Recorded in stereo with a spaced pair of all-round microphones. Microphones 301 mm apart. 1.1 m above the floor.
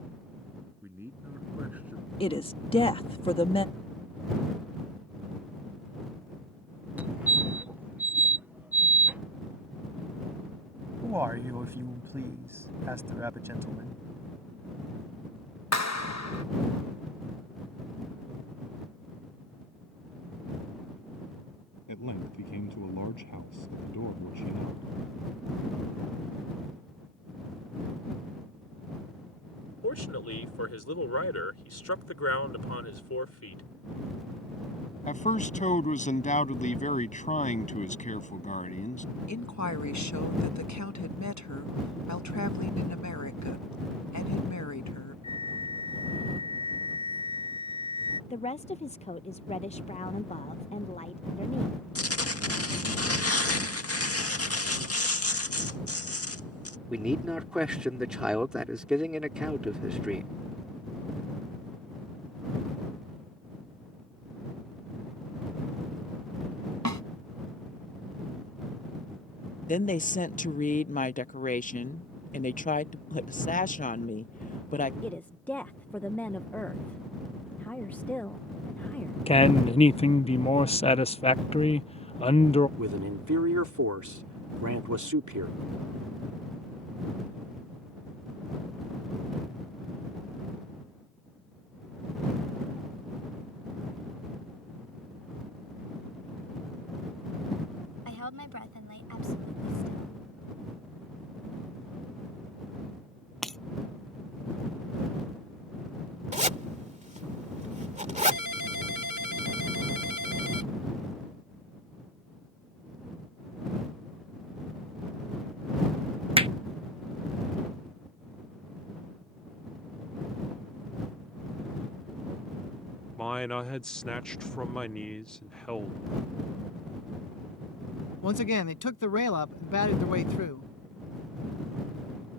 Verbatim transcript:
We need not question. It is death for the men. Who are you, if you will please? Asked the rabbit gentleman. At length we came to a large house, at the door of which he knocked. Fortunately for his little rider, he struck the ground upon his four feet. At first, Toad was undoubtedly very trying to his careful guardians. Inquiries showed that the Count had met her while traveling in America and had married her. The rest of his coat is reddish-brown above and light underneath. We need not question the child that is giving an account of his dream. Then they sent to read my decoration, and they tried to put a sash on me, but I... It is death for the men of Earth. Higher still, and higher. Can anything be more satisfactory under... With an inferior force, Grant was superior. I held my breath and lay absolutely still. Mine I had snatched from my knees and held. Once again, they took the rail up and battered their way through.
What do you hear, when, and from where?
0.8 s a man speaking: 5° right (ahead or behind)
2.2 s a woman speaking: 20° left (ahead or behind)
7.0 s a fire alarm: 5° right (ahead or behind)
11.0 s a man speaking: 10° right (ahead or behind)
15.7 s a clap: 60° left (ahead or behind)
21.9 s a man speaking: 85° left
29.8 s a man speaking: 55° left (ahead or behind)
35.1 s a man speaking: 25° left (ahead or behind)
39.3 s a woman speaking: 65° left (ahead or behind)
45.2 s a flute: 20° left (ahead or behind)
48.3 s a woman speaking: 20° left (ahead or behind)
52.0 s tearing paper: 50° left (ahead or behind)
56.9 s a man speaking: 5° right (ahead or behind)
66.8 s a snare drum: 70° right (ahead or behind)
69.7 s a woman speaking: 25° left (ahead or behind)
75.0 s a woman speaking: 5° left (ahead or behind)
79.3 s a woman speaking: 20° left (ahead or behind)
82.8 s a man speaking: 75° right (ahead or behind)
98.0 s a woman speaking: 85° right
103.4 s breaking glass: centre (ahead or behind)
106.3 s a zipper: 25° right (ahead or behind)
108.3 s a ringtone: 70° left (ahead or behind)
116.4 s hammering: 20° right (ahead or behind)
123.2 s a man speaking: 5° left (ahead or behind)
128.2 s a man speaking: 85° left